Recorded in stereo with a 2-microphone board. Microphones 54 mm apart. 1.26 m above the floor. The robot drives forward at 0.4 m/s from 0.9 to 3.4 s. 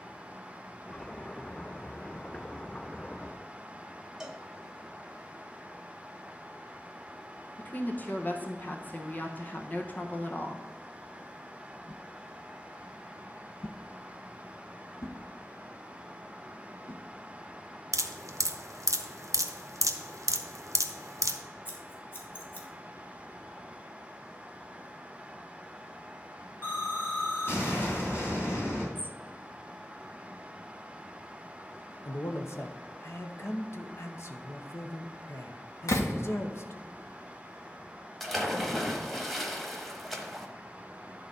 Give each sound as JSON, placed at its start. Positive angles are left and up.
{"t": 4.2, "sound": "a cowbell", "side_deg": -10, "distance_m": 0.8}
{"t": 7.6, "sound": "a woman speaking", "side_deg": 35, "distance_m": 1.1}
{"t": 11.9, "sound": "a whoosh", "side_deg": 80, "distance_m": 0.8}
{"t": 17.9, "sound": "dripping", "side_deg": -75, "distance_m": 0.7}
{"t": 21.6, "sound": "scissors", "side_deg": 40, "distance_m": 2.0}
{"t": 26.6, "sound": "an explosion", "side_deg": 45, "distance_m": 3.0}
{"t": 28.9, "sound": "a bird", "side_deg": -35, "distance_m": 0.5}
{"t": 32.0, "sound": "a man speaking", "side_deg": 55, "distance_m": 0.9}
{"t": 35.9, "sound": "a door slam", "side_deg": 80, "distance_m": 1.5}
{"t": 38.2, "sound": "a splash", "side_deg": 0, "distance_m": 1.1}